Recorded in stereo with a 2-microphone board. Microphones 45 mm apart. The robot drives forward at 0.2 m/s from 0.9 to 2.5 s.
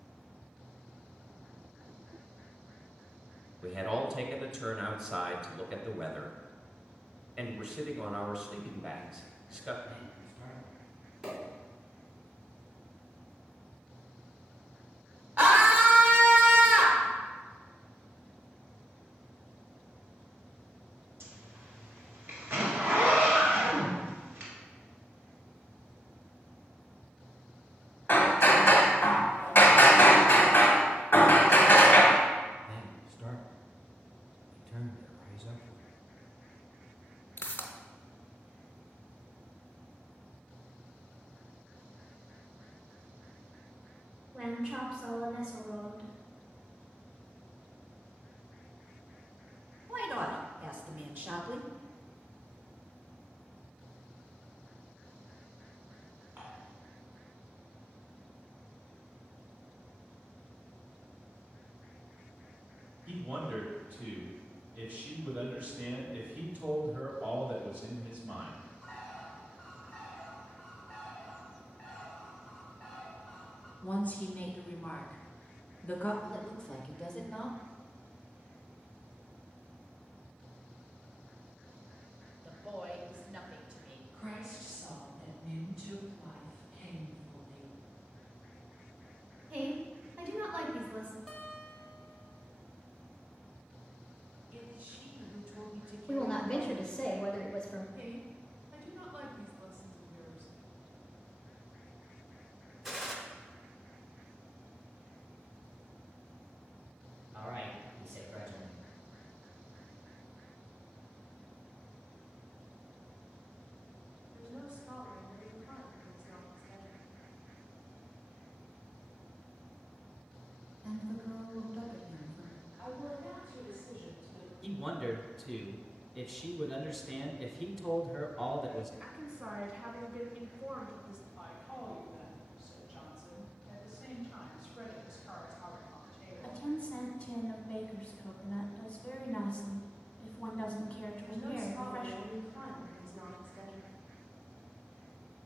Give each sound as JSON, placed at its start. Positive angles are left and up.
{"t": 3.6, "sound": "a man speaking", "side_deg": -20, "distance_m": 0.9}
{"t": 9.8, "sound": "a man speaking", "side_deg": -60, "distance_m": 2.5}
{"t": 11.2, "sound": "a pop", "side_deg": -10, "distance_m": 2.5}
{"t": 15.4, "sound": "a scream", "side_deg": -45, "distance_m": 1.2}
{"t": 21.2, "sound": "a zipper", "side_deg": -60, "distance_m": 1.8}
{"t": 28.1, "sound": "hammering", "side_deg": 50, "distance_m": 0.9}
{"t": 32.7, "sound": "a man speaking", "side_deg": -5, "distance_m": 1.0}
{"t": 37.4, "sound": "a pop", "side_deg": 55, "distance_m": 0.8}
{"t": 44.3, "sound": "a woman speaking", "side_deg": -20, "distance_m": 1.7}
{"t": 49.9, "sound": "a woman speaking", "side_deg": -40, "distance_m": 1.0}
{"t": 56.4, "sound": "dishes clattering", "side_deg": -45, "distance_m": 2.5}
{"t": 63.1, "sound": "a man speaking", "side_deg": -30, "distance_m": 2.0}
{"t": 68.8, "sound": "a bird", "side_deg": 5, "distance_m": 1.4}
{"t": 73.8, "sound": "a woman speaking", "side_deg": 35, "distance_m": 1.2}
{"t": 76.2, "sound": "a woman speaking", "side_deg": 10, "distance_m": 1.0}
{"t": 82.4, "sound": "a woman speaking", "side_deg": -30, "distance_m": 1.3}
{"t": 84.1, "sound": "a woman speaking", "side_deg": -5, "distance_m": 3.0}
{"t": 89.5, "sound": "a woman speaking", "side_deg": -35, "distance_m": 1.4}
{"t": 91.3, "sound": "a guitar", "side_deg": 5, "distance_m": 0.9}
{"t": 94.5, "sound": "a man speaking", "side_deg": -40, "distance_m": 1.3}
{"t": 96.1, "sound": "a woman speaking", "side_deg": 20, "distance_m": 0.9}
{"t": 97.9, "sound": "a woman speaking", "side_deg": -50, "distance_m": 1.5}
{"t": 102.8, "sound": "a gunshot", "side_deg": -5, "distance_m": 0.9}
{"t": 107.3, "sound": "a man speaking", "side_deg": -60, "distance_m": 2.0}
{"t": 114.3, "sound": "a woman speaking", "side_deg": -20, "distance_m": 1.9}
{"t": 120.8, "sound": "a woman speaking", "side_deg": -35, "distance_m": 1.5}
{"t": 122.8, "sound": "a woman speaking", "side_deg": -55, "distance_m": 2.0}
{"t": 124.6, "sound": "a man speaking", "side_deg": 0, "distance_m": 0.8}
{"t": 129.0, "sound": "a woman speaking", "side_deg": -30, "distance_m": 1.1}
{"t": 131.4, "sound": "a woman speaking", "side_deg": -10, "distance_m": 2.0}
{"t": 136.4, "sound": "a woman speaking", "side_deg": 25, "distance_m": 1.1}
{"t": 141.2, "sound": "a woman speaking", "side_deg": -60, "distance_m": 2.0}